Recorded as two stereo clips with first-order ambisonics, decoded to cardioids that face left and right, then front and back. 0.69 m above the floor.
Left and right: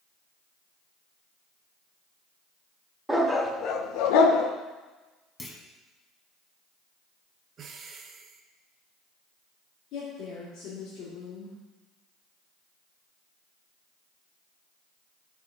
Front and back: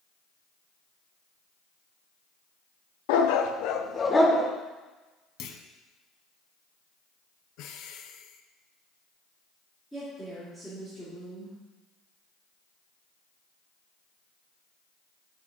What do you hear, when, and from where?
3.1 s a dog barking: 5° right, 0.7 m; by 4.5 s 95° left, 0.9 m
5.4 s a clunk: 10° left, 0.7 m
7.6 s breathing: 30° right, 0.6 m
9.9 s a woman speaking: 85° left, 1.4 m